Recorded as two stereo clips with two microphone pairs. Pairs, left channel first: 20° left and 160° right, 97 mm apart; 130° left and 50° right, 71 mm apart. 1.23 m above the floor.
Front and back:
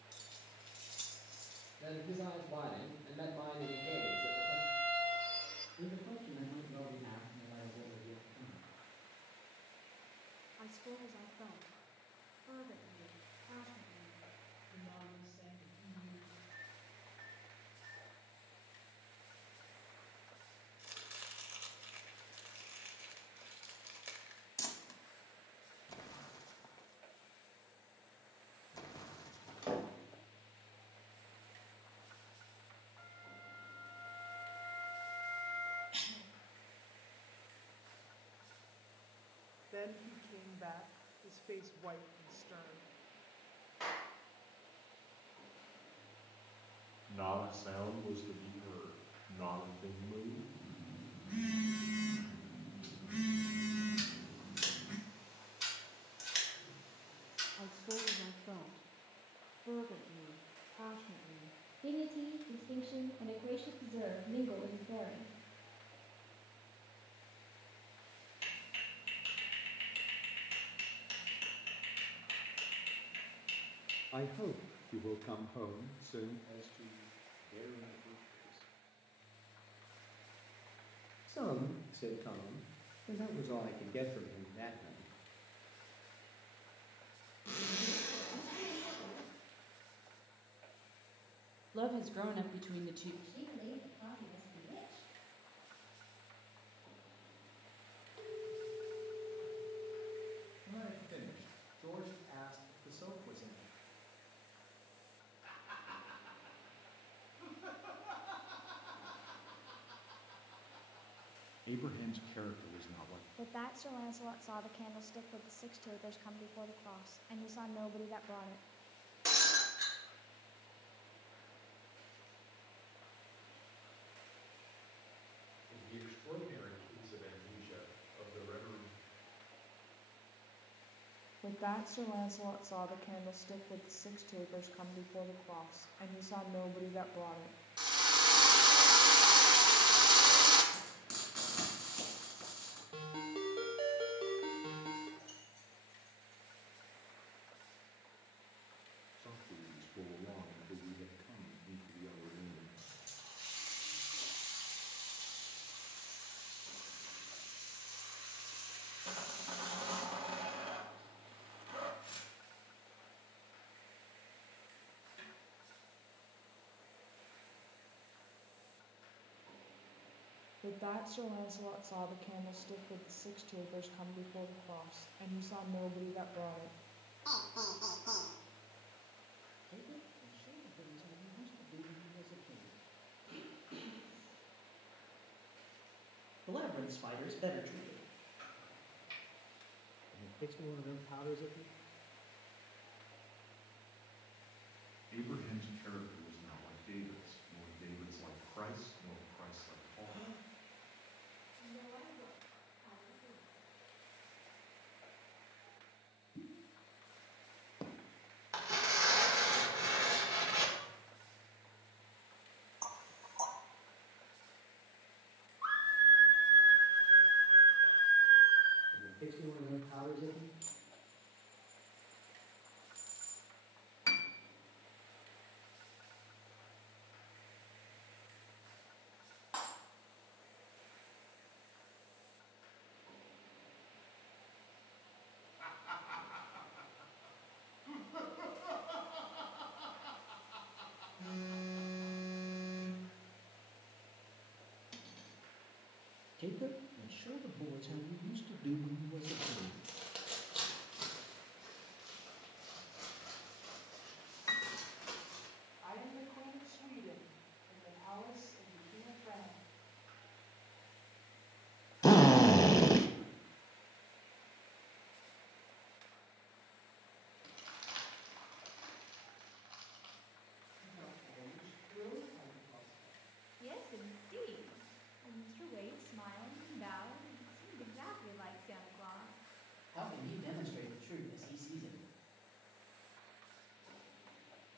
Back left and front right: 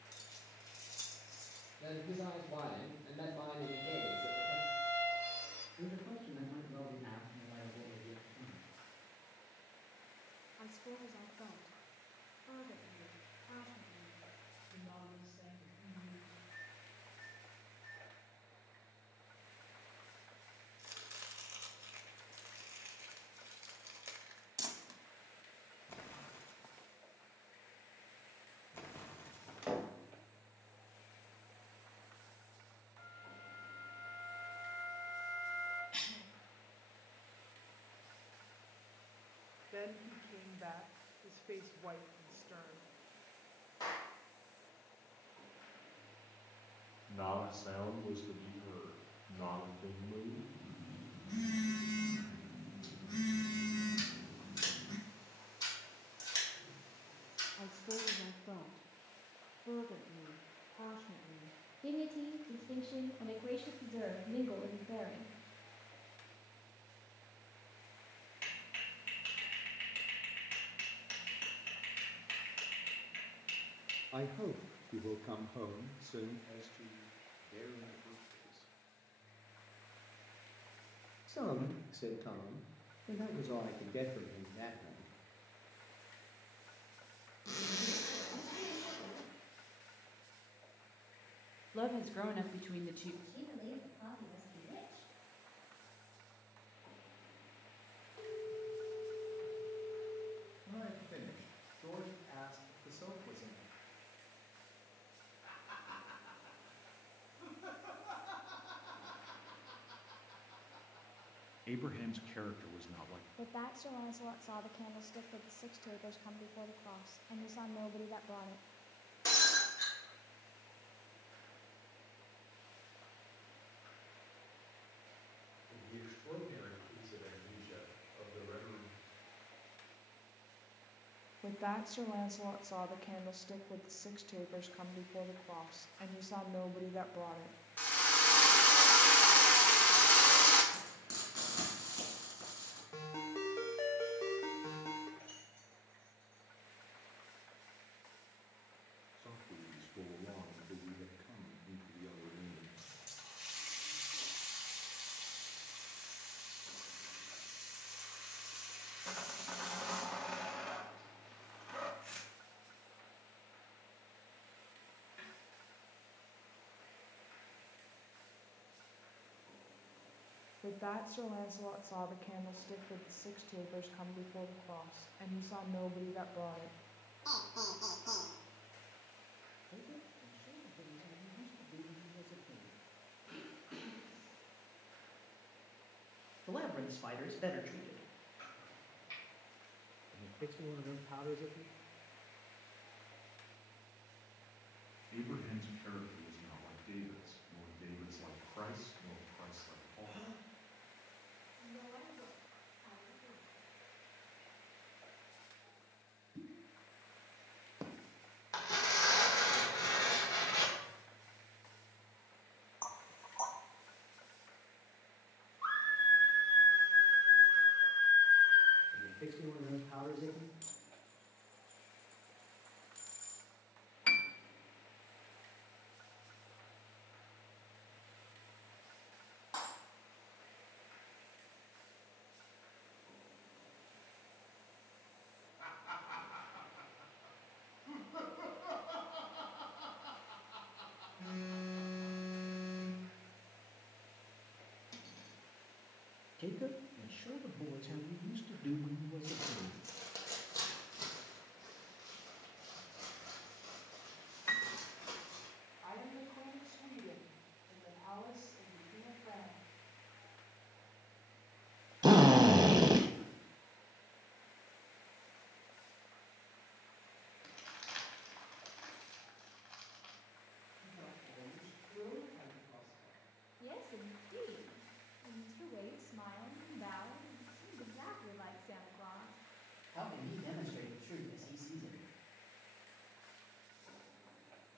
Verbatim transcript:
Then his eyes widen and met mine in a gaze that was a question that might well be asked in the light of what we've just done. I spoke as I felt, fervently, passionately, the marvelous sight of you. Then he came back, his face white and stern. Not a sound was to be heard, not a thing moved. I spoke as I felt, fervently, passionately. Dignity, distinction, and a gracious reserve mingle in his bearing. I hope you will come home soon as to where in the first place. Some, said Tom, and that was all I could get from him that night. Love has grown up between the two. She believed that Poppy was bewitched. When I had finished, George asked if the soap was in it. Abraham's character was not like that. With that, Sir Lancelot saw the candlestick with the six tapers come before the cross, and he saw nobody that brought it. In the extraordinary case of amnesia of the Reverend. With that, Sir Lancelot saw the candlestick with the six tapers come before the cross, and he saw nobody that brought it. Socrates stole along until we had come into the other room. With that, Sir Lancelot saw the candlestick with the six tapers come before the cross, and he saw nobody that brought it. David, to say the things I used to be when he was a baby. The labyrinth spider is better treated. Can you fix me one of them powders at me? Abraham's character was not like David's, nor David's like Christ, nor Christ like Paul. No, I will. I will do it. Can you fix me one of them powders at me? Jacob, and show the boys how you used to do when you was a baby. I am the Queen of Sweden, in the palace of the King of France. You have almost grown a height across the back. Yes, indeed. And Mister Wade smiled and bowed and seemed exactly like Santa Claus. How can he demonstrate the truth as he sees it?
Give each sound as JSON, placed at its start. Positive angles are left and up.
{"t": 0.1, "sound": "keys jangling", "azimuth_deg": 160, "distance_m": 1.1}
{"t": 1.8, "sound": "a man speaking", "azimuth_deg": 135, "distance_m": 1.3}
{"t": 3.6, "sound": "a violin", "azimuth_deg": 100, "distance_m": 0.7}
{"t": 5.8, "sound": "a man speaking", "azimuth_deg": -170, "distance_m": 2.5}
{"t": 10.6, "sound": "a woman speaking", "azimuth_deg": 155, "distance_m": 0.9}
{"t": 14.7, "sound": "a woman speaking", "azimuth_deg": 125, "distance_m": 2.0}
{"t": 16.5, "sound": "a microwave", "azimuth_deg": 110, "distance_m": 4.5}
{"t": 20.8, "sound": "chopping", "azimuth_deg": -95, "distance_m": 0.8}
{"t": 24.6, "sound": "crumpling", "azimuth_deg": -30, "distance_m": 0.8}
{"t": 25.9, "sound": "an explosion", "azimuth_deg": 75, "distance_m": 0.7}
{"t": 29.6, "sound": "a door slam", "azimuth_deg": -120, "distance_m": 1.2}
{"t": 33.0, "sound": "a flute", "azimuth_deg": 110, "distance_m": 1.3}
{"t": 35.9, "sound": "a cough", "azimuth_deg": -155, "distance_m": 1.0}
{"t": 39.7, "sound": "a woman speaking", "azimuth_deg": -105, "distance_m": 0.6}
{"t": 43.8, "sound": "a clap", "azimuth_deg": 110, "distance_m": 2.0}
{"t": 47.1, "sound": "a man speaking", "azimuth_deg": 140, "distance_m": 1.5}
{"t": 50.5, "sound": "a phone buzzing", "azimuth_deg": 130, "distance_m": 1.1}
{"t": 54.0, "sound": "scissors", "azimuth_deg": 110, "distance_m": 2.5}
{"t": 57.6, "sound": "a woman speaking", "azimuth_deg": 125, "distance_m": 0.6}
{"t": 61.8, "sound": "a woman speaking", "azimuth_deg": -150, "distance_m": 0.8}
{"t": 68.4, "sound": "a clap", "azimuth_deg": -165, "distance_m": 2.0}
{"t": 74.1, "sound": "a man speaking", "azimuth_deg": -35, "distance_m": 0.5}
{"t": 76.5, "sound": "a man speaking", "azimuth_deg": -140, "distance_m": 0.8}
{"t": 81.3, "sound": "a man speaking", "azimuth_deg": 90, "distance_m": 1.0}
{"t": 87.5, "sound": "a zipper", "azimuth_deg": 90, "distance_m": 0.8}
{"t": 91.7, "sound": "a woman speaking", "azimuth_deg": -170, "distance_m": 0.8}
{"t": 93.2, "sound": "a woman speaking", "azimuth_deg": -175, "distance_m": 4.0}
{"t": 98.2, "sound": "a phone ringing", "azimuth_deg": 180, "distance_m": 1.6}
{"t": 100.7, "sound": "a man speaking", "azimuth_deg": 180, "distance_m": 1.9}
{"t": 105.4, "sound": "laughter", "azimuth_deg": 135, "distance_m": 2.5}
{"t": 111.7, "sound": "a man speaking", "azimuth_deg": 55, "distance_m": 0.6}
{"t": 113.4, "sound": "a woman speaking", "azimuth_deg": 110, "distance_m": 0.5}
{"t": 119.2, "sound": "breaking glass", "azimuth_deg": 155, "distance_m": 2.0}
{"t": 125.7, "sound": "a man speaking", "azimuth_deg": 125, "distance_m": 4.0}
{"t": 131.4, "sound": "a woman speaking", "azimuth_deg": 50, "distance_m": 0.6}
{"t": 137.8, "sound": "a drill", "azimuth_deg": -170, "distance_m": 0.9}
{"t": 140.7, "sound": "frying", "azimuth_deg": 110, "distance_m": 4.0}
{"t": 142.9, "sound": "a ringtone", "azimuth_deg": 175, "distance_m": 0.9}
{"t": 145.2, "sound": "keys jangling", "azimuth_deg": -165, "distance_m": 2.5}
{"t": 149.2, "sound": "a man speaking", "azimuth_deg": -130, "distance_m": 0.8}
{"t": 152.8, "sound": "a running tap", "azimuth_deg": -130, "distance_m": 2.5}
{"t": 159.1, "sound": "sawing", "azimuth_deg": -150, "distance_m": 0.9}
{"t": 162.0, "sound": "tearing paper", "azimuth_deg": 55, "distance_m": 1.2}
{"t": 165.2, "sound": "a snare drum", "azimuth_deg": -170, "distance_m": 2.5}
{"t": 170.6, "sound": "a woman speaking", "azimuth_deg": -170, "distance_m": 0.7}
{"t": 177.2, "sound": "laughter", "azimuth_deg": 95, "distance_m": 1.5}
{"t": 179.7, "sound": "a man speaking", "azimuth_deg": -175, "distance_m": 1.1}
{"t": 183.3, "sound": "throat clearing", "azimuth_deg": -145, "distance_m": 0.7}
{"t": 186.5, "sound": "a man speaking", "azimuth_deg": -160, "distance_m": 1.0}
{"t": 188.4, "sound": "chopping", "azimuth_deg": 155, "distance_m": 2.5}
{"t": 190.1, "sound": "a man speaking", "azimuth_deg": 10, "distance_m": 0.8}
{"t": 195.1, "sound": "a man speaking", "azimuth_deg": 95, "distance_m": 2.5}
{"t": 200.1, "sound": "a gasp", "azimuth_deg": -145, "distance_m": 2.0}
{"t": 201.6, "sound": "a woman speaking", "azimuth_deg": -170, "distance_m": 3.5}
{"t": 206.3, "sound": "a pop", "azimuth_deg": -5, "distance_m": 0.7}
{"t": 208.5, "sound": "tearing paper", "azimuth_deg": 150, "distance_m": 1.4}
{"t": 212.8, "sound": "knocking", "azimuth_deg": -165, "distance_m": 0.5}
{"t": 215.6, "sound": "a scream", "azimuth_deg": 155, "distance_m": 2.5}
{"t": 218.9, "sound": "a man speaking", "azimuth_deg": -140, "distance_m": 1.2}
{"t": 220.6, "sound": "dishes clattering", "azimuth_deg": -150, "distance_m": 0.8}
{"t": 224.1, "sound": "a piano", "azimuth_deg": 70, "distance_m": 0.5}
{"t": 229.5, "sound": "breaking glass", "azimuth_deg": 125, "distance_m": 3.5}
{"t": 235.6, "sound": "laughter", "azimuth_deg": 100, "distance_m": 3.0}
{"t": 241.2, "sound": "a phone buzzing", "azimuth_deg": -170, "distance_m": 4.0}
{"t": 244.9, "sound": "cutlery clinking", "azimuth_deg": 110, "distance_m": 0.9}
{"t": 246.4, "sound": "a man speaking", "azimuth_deg": -160, "distance_m": 1.1}
{"t": 249.2, "sound": "footsteps", "azimuth_deg": 135, "distance_m": 1.4}
{"t": 254.5, "sound": "a piano", "azimuth_deg": 75, "distance_m": 0.6}
{"t": 255.8, "sound": "a woman speaking", "azimuth_deg": 140, "distance_m": 3.0}
{"t": 262.0, "sound": "a drill", "azimuth_deg": -30, "distance_m": 0.7}
{"t": 267.4, "sound": "crumpling", "azimuth_deg": -155, "distance_m": 1.7}
{"t": 270.8, "sound": "a woman speaking", "azimuth_deg": 170, "distance_m": 3.5}
{"t": 273.6, "sound": "a woman speaking", "azimuth_deg": 105, "distance_m": 1.0}
{"t": 279.9, "sound": "a man speaking", "azimuth_deg": 165, "distance_m": 4.5}